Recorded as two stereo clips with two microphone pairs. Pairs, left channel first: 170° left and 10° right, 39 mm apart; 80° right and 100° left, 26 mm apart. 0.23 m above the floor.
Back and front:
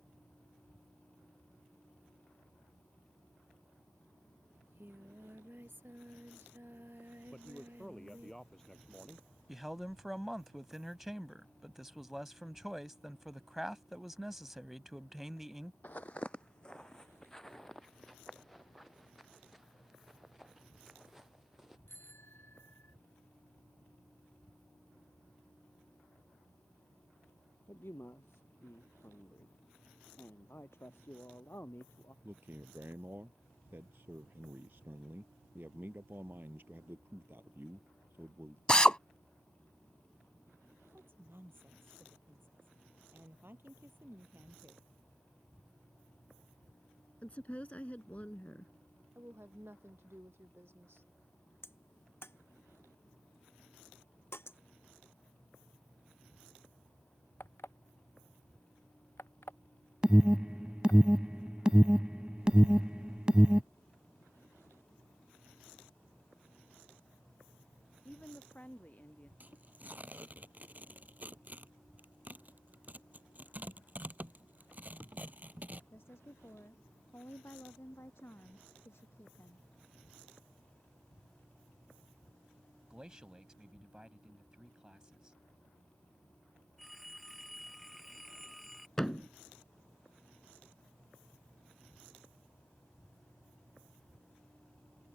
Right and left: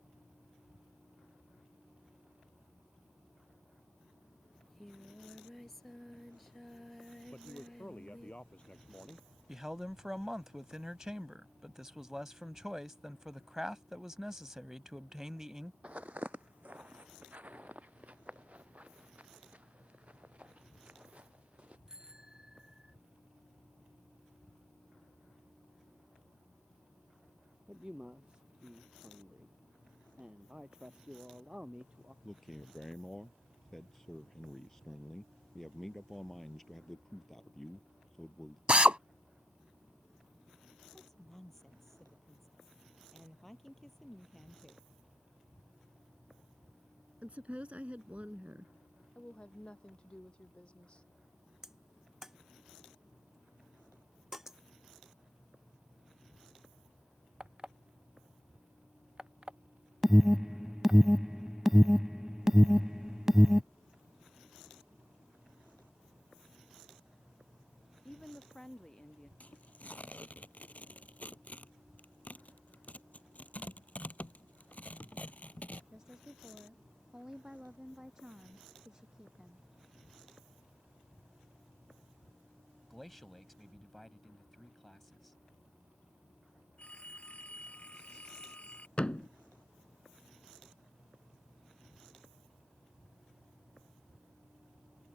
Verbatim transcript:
You are my sunshine. But he was early at the office next morning. She held him for a month within her chamber, but this was less from choice than for the craft that was necessary to obtain the ink. But you must be hungry, and I trust you will allow me to offer. Look here, Barrymore, said Sir Henry sternly. We have made up our minds to have the truth out of you, so it will... That's nonsense, said the princess. And if I can kiss him, you can too. And suppose I had won her? I will have nothing to do with your business. Even the friendly Indian. Just as before, only by love and by charm could she keep him. Glacial lakes may be divided into three classes.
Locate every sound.
4.5 s singing: 10° left
7.3 s a man speaking: 115° right
9.5 s a man speaking: 60° left
15.8 s footsteps: 135° left; by 21.8 s 70° left
21.9 s a bicycle bell: 175° left
27.7 s a man speaking: 165° left
32.2 s a man speaking: 10° left
38.7 s a drill: 115° left
40.9 s a woman speaking: 10° left
47.2 s a woman speaking: 120° left
49.1 s a woman speaking: 25° right
51.6 s a crack: 175° right
57.4 s an alarm clock: 165° left
60.0 s an alarm: 40° left
68.0 s a woman speaking: 140° right
69.4 s tearing paper: 55° right
75.9 s a woman speaking: 175° left
82.9 s a man speaking: 10° left
86.8 s a phone ringing: 100° right
89.0 s a thud: 115° right